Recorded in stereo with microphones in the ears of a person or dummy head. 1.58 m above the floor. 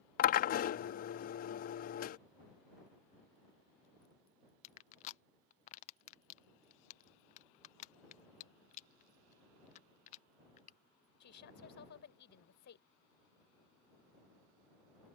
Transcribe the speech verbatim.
She shuts herself up in Eden with Satan.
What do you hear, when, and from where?
0.2 s a drill: 50° left (ahead or behind)
4.6 s crushing: 40° left (ahead or behind)
11.2 s a woman speaking: 70° left (ahead or behind)